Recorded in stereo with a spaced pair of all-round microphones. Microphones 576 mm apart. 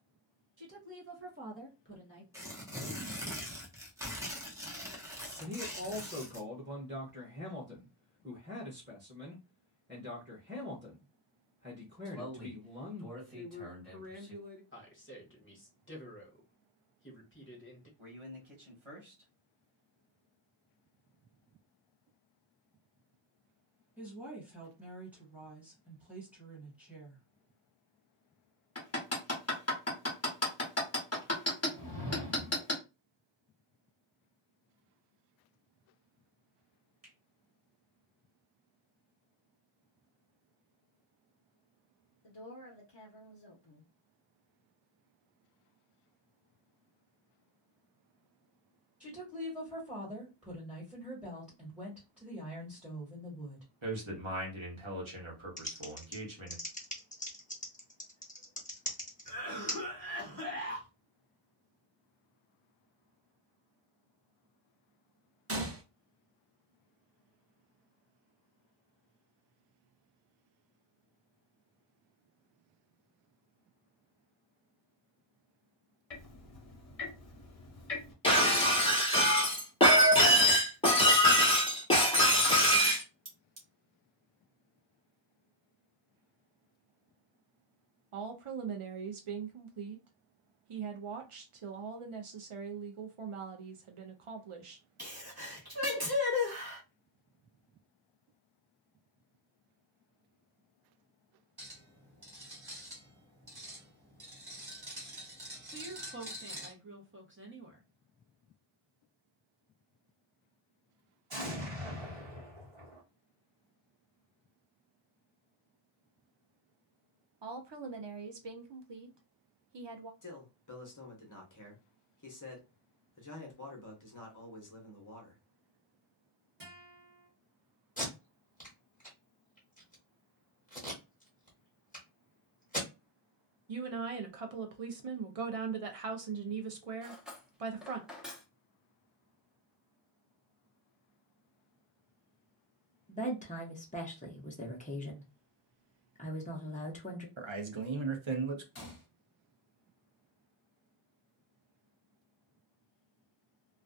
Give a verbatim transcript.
She took leave of her father, put a knife. And he had also called upon Doctor Hamilton, who had a specimen, and Doctor Hamilton had declared Slowly, it to be lung. Dorothy turned and pursued. I said Miss Devereaux, he repeated in... Were you in the kitchen first? His wife helped Mary to rise and placed her in a chair. The door of the cavern was open. She took leave of her father, put a knife in her belt, and went to the iron stove in the wood. Shows that mind and intelligent or purposeful engagement. All preliminaries being complete, he had watched till all the necessary legal formalities had been accomplished. Queer folks ain't like real folks anywhere. All preliminaries being complete, he had walked. Still, Bellasnoma did not care. He said, "The giant water bug does not always live in the water." You and I and a couple of policemen will go down to that house in Geneva Square by the front. Bedtime especially was their occasion. I was not allowed to enter. Her eyes gleam and her thin lips.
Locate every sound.
0.6 s a woman speaking: 50° right (ahead or behind), 1.1 m; by 2.2 s 40° left (ahead or behind), 0.9 m
2.3 s tearing paper: 5° right (ahead or behind), 0.7 m
5.4 s a man speaking: 20° right (ahead or behind), 0.7 m
12.1 s a man speaking: centre (ahead or behind), 1.5 m
13.3 s a woman speaking: 15° right (ahead or behind), 0.6 m
14.7 s a man speaking: 20° left (ahead or behind), 1.0 m
18.0 s a man speaking: 55° right (ahead or behind), 1.1 m
24.0 s a woman speaking: 5° right (ahead or behind), 1.5 m
28.8 s hammering: 25° left (ahead or behind), 1.0 m
31.7 s a whoosh: 45° right (ahead or behind), 1.4 m
37.0 s a finger snap: 75° right (ahead or behind), 1.6 m
42.2 s a woman speaking: 50° left (ahead or behind), 0.6 m
49.0 s a woman speaking: 5° right (ahead or behind), 1.4 m
53.8 s a man speaking: 55° right (ahead or behind), 1.1 m
55.6 s typing on a keyboard: 15° left (ahead or behind), 0.7 m
59.2 s a cough: 10° left (ahead or behind), 1.3 m
65.5 s a gunshot: 25° right (ahead or behind), 0.6 m
76.1 s ticking: 80° left, 1.0 m
78.2 s breaking glass: 10° left (ahead or behind), 1.1 m
83.2 s cutlery clinking: 35° right (ahead or behind), 0.8 m
88.1 s a woman speaking: 60° right (ahead or behind), 0.5 m
95.0 s a sneeze: 40° right (ahead or behind), 1.0 m
101.6 s a clink: 40° right (ahead or behind), 1.1 m
105.7 s a woman speaking: 20° right (ahead or behind), 0.8 m
111.3 s an explosion: 60° right (ahead or behind), 1.1 m
117.4 s a woman speaking: 50° right (ahead or behind), 0.6 m
120.2 s a man speaking: 30° left (ahead or behind), 0.9 m
126.6 s a guitar: 65° right (ahead or behind), 1.3 m
128.0 s tape being pulled: 15° left (ahead or behind), 1.0 m
133.7 s a woman speaking: 70° right (ahead or behind), 0.7 m
137.0 s cutlery clinking: centre (ahead or behind), 0.6 m
143.1 s a woman speaking: 15° left (ahead or behind), 0.6 m
147.4 s a man speaking: 55° right (ahead or behind), 0.7 m
148.8 s a gunshot: 55° left (ahead or behind), 1.0 m